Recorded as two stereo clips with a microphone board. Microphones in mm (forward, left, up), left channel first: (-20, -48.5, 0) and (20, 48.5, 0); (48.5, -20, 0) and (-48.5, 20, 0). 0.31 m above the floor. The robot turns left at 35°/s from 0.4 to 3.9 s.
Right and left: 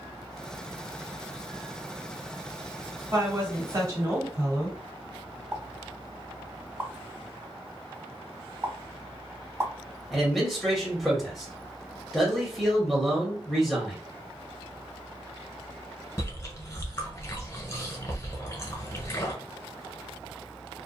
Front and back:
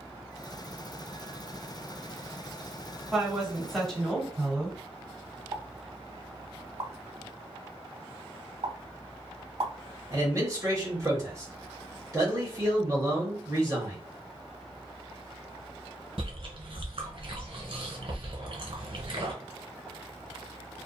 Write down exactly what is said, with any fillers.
Why wasn't it such an old fellow? An administration protest. Dudley Field Malone resigned.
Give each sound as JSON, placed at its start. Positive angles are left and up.
{"t": 3.1, "sound": "a woman speaking", "azimuth_deg": 85, "distance_m": 1.7}
{"t": 5.5, "sound": "a pop", "azimuth_deg": 130, "distance_m": 0.6}
{"t": 10.1, "sound": "a man speaking", "azimuth_deg": 160, "distance_m": 1.4}
{"t": 16.2, "sound": "chewing", "azimuth_deg": -175, "distance_m": 0.9}